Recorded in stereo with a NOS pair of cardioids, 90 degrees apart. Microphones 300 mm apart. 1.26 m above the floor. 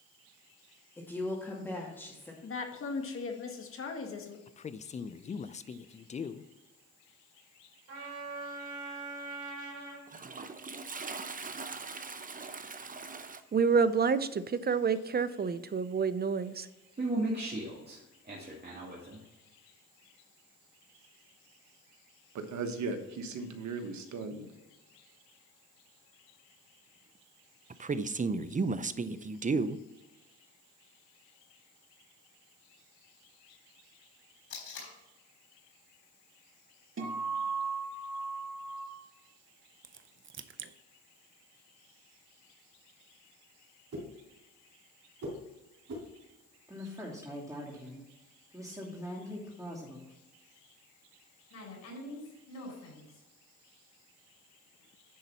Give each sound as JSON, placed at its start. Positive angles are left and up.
{"t": 1.0, "sound": "a woman speaking", "azimuth_deg": 5, "distance_m": 2.0}
{"t": 2.4, "sound": "a woman speaking", "azimuth_deg": 45, "distance_m": 1.9}
{"t": 4.5, "sound": "a woman speaking", "azimuth_deg": 25, "distance_m": 0.5}
{"t": 7.9, "sound": "a trumpet", "azimuth_deg": -65, "distance_m": 4.0}
{"t": 10.1, "sound": "a toilet flushing", "azimuth_deg": -30, "distance_m": 0.6}
{"t": 13.5, "sound": "a woman speaking", "azimuth_deg": -35, "distance_m": 0.5}
{"t": 17.0, "sound": "a man speaking", "azimuth_deg": -35, "distance_m": 2.0}
{"t": 22.4, "sound": "a man speaking", "azimuth_deg": -70, "distance_m": 1.3}
{"t": 27.7, "sound": "a woman speaking", "azimuth_deg": -25, "distance_m": 0.5}
{"t": 34.5, "sound": "tape being pulled", "azimuth_deg": 55, "distance_m": 4.0}
{"t": 37.0, "sound": "a guitar", "azimuth_deg": -50, "distance_m": 4.0}
{"t": 39.8, "sound": "a crack", "azimuth_deg": -40, "distance_m": 0.6}
{"t": 43.9, "sound": "a whoosh", "azimuth_deg": -55, "distance_m": 3.0}
{"t": 46.7, "sound": "a woman speaking", "azimuth_deg": -10, "distance_m": 2.5}
{"t": 51.5, "sound": "a woman speaking", "azimuth_deg": 60, "distance_m": 5.0}